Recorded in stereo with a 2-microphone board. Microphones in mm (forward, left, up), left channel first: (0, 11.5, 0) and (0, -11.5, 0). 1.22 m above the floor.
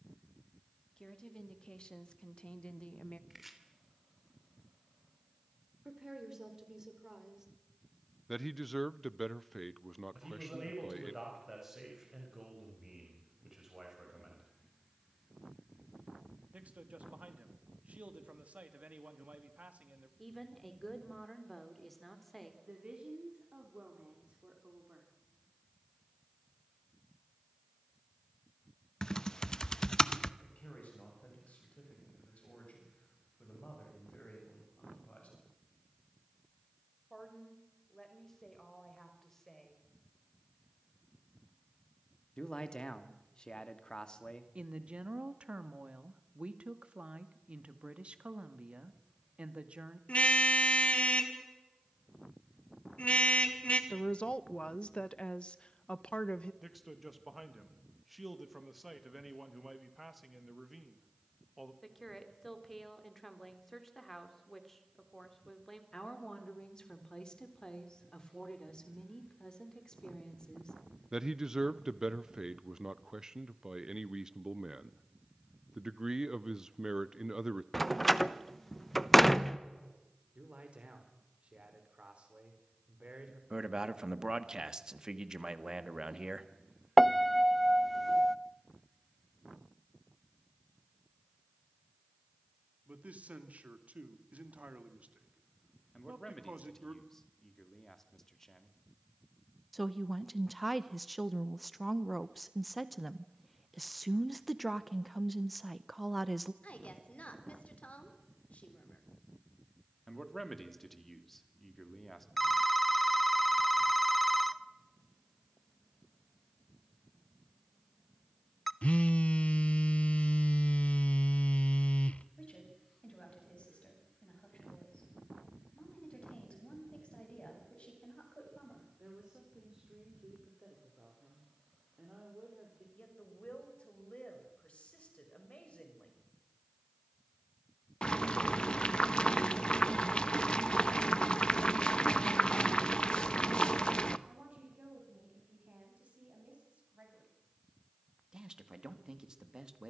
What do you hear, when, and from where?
1.0 s a woman speaking: 35° left (ahead or behind), 3 m; by 3.2 s 60° left (ahead or behind), 1.3 m
3.3 s chopping: 10° right (ahead or behind), 3 m
5.8 s a woman speaking: 20° right (ahead or behind), 5 m
8.3 s a man speaking: centre (ahead or behind), 0.6 m
10.1 s a man speaking: 15° right (ahead or behind), 6 m
16.5 s a man speaking: 80° right, 3 m
20.2 s a woman speaking: 5° left (ahead or behind), 3.5 m
22.6 s a woman speaking: 50° right (ahead or behind), 4 m
29.0 s typing on a keyboard: 30° left (ahead or behind), 0.8 m
30.4 s a man speaking: 75° left (ahead or behind), 7.5 m
37.1 s a woman speaking: 20° left (ahead or behind), 5 m
42.4 s a man speaking: 35° left (ahead or behind), 2.0 m
44.5 s a woman speaking: 55° right (ahead or behind), 1.8 m
50.1 s a car horn: 65° left (ahead or behind), 2 m
53.9 s a woman speaking: 50° left (ahead or behind), 1.2 m
56.6 s a man speaking: 5° right (ahead or behind), 2 m
61.8 s a woman speaking: 10° left (ahead or behind), 3 m
65.9 s a woman speaking: 35° left (ahead or behind), 3 m
71.1 s a man speaking: 30° right (ahead or behind), 0.7 m
77.7 s a door slam: 5° left (ahead or behind), 0.8 m
80.3 s a man speaking: 55° right (ahead or behind), 5.5 m
83.5 s a man speaking: 30° right (ahead or behind), 1.7 m
87.0 s a piano: 5° left (ahead or behind), 0.6 m
92.9 s a man speaking: 85° right, 2.5 m
95.9 s a man speaking: 20° left (ahead or behind), 2 m
99.7 s a woman speaking: centre (ahead or behind), 0.7 m
106.6 s a woman speaking: 70° left (ahead or behind), 4 m
110.1 s a man speaking: 10° left (ahead or behind), 3 m
112.4 s a phone ringing: 10° left (ahead or behind), 0.7 m
118.8 s a phone buzzing: 60° left (ahead or behind), 0.6 m
122.4 s a woman speaking: 55° left (ahead or behind), 8.5 m
129.0 s a woman speaking: 35° right (ahead or behind), 5 m
132.9 s a woman speaking: 60° left (ahead or behind), 6 m
138.0 s boiling: 45° left (ahead or behind), 0.9 m
144.3 s a woman speaking: 85° right, 7.5 m
148.3 s a man speaking: 35° right (ahead or behind), 2.5 m